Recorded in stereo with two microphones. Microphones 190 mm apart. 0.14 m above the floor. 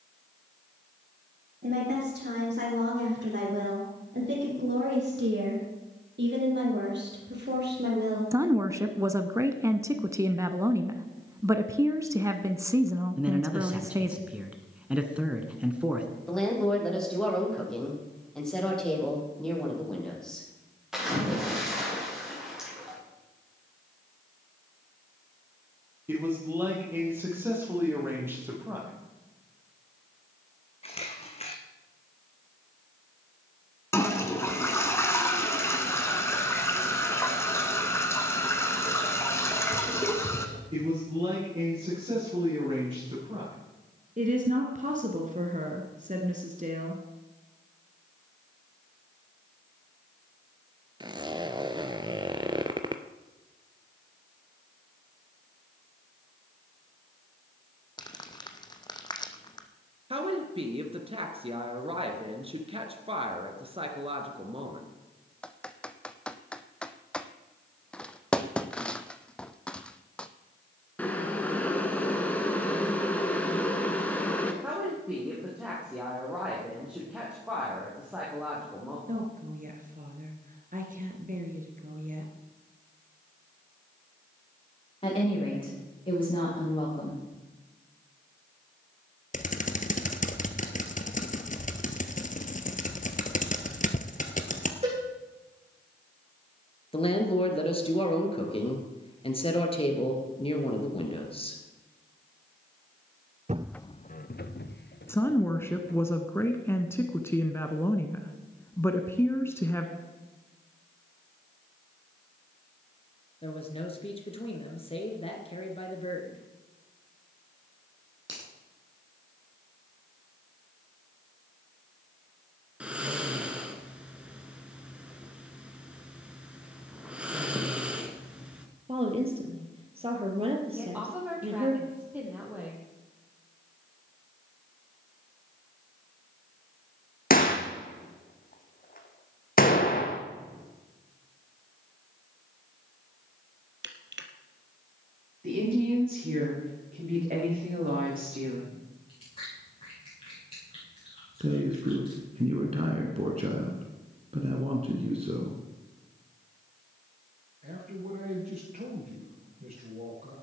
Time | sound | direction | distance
1.6 | a woman speaking | 60° right (ahead or behind) | 8 m
8.3 | a woman speaking | 15° right (ahead or behind) | 1.0 m
13.2 | a man speaking | 5° right (ahead or behind) | 1.4 m
16.3 | a woman speaking | 5° left (ahead or behind) | 5 m
20.9 | a splash | 5° right (ahead or behind) | 8 m
26.1 | a man speaking | 10° right (ahead or behind) | 5 m
30.8 | a camera shutter | 35° left (ahead or behind) | 1.7 m
33.9 | a toilet flushing | 15° left (ahead or behind) | 1.8 m
40.7 | a man speaking | 30° right (ahead or behind) | 9.5 m
44.2 | a woman speaking | 40° right (ahead or behind) | 1.9 m
51.0 | a zipper | 25° right (ahead or behind) | 0.9 m
58.0 | crumpling | 20° left (ahead or behind) | 1.4 m
60.1 | a woman speaking | 30° right (ahead or behind) | 2.5 m
65.4 | typing on a keyboard | 5° left (ahead or behind) | 0.9 m
71.0 | boiling | 10° left (ahead or behind) | 1.7 m
74.6 | a woman speaking | 5° right (ahead or behind) | 5 m
79.1 | a woman speaking | 45° right (ahead or behind) | 2.5 m
85.0 | a woman speaking | 30° left (ahead or behind) | 9.5 m
89.3 | typing on a keyboard | 45° left (ahead or behind) | 1.2 m
94.8 | a cowbell | 35° right (ahead or behind) | 6.5 m
96.9 | a woman speaking | 30° left (ahead or behind) | 3 m
103.5 | footsteps | 40° right (ahead or behind) | 0.5 m
105.1 | a woman speaking | 15° left (ahead or behind) | 1.1 m
113.4 | a man speaking | 30° left (ahead or behind) | 2.5 m
118.3 | a finger snap | 75° right (ahead or behind) | 4.5 m
122.8 | snoring | 5° right (ahead or behind) | 2.0 m
128.9 | a woman speaking | 30° right (ahead or behind) | 3.5 m
130.8 | a woman speaking | 10° right (ahead or behind) | 5 m
137.3 | a gunshot | 50° left (ahead or behind) | 1.9 m
143.8 | crushing | 70° right (ahead or behind) | 1.5 m
145.4 | a woman speaking | 50° right (ahead or behind) | 8 m
149.1 | chewing | 30° left (ahead or behind) | 7.5 m
151.4 | a man speaking | 35° right (ahead or behind) | 2.0 m
157.6 | a man speaking | 50° right (ahead or behind) | 8.5 m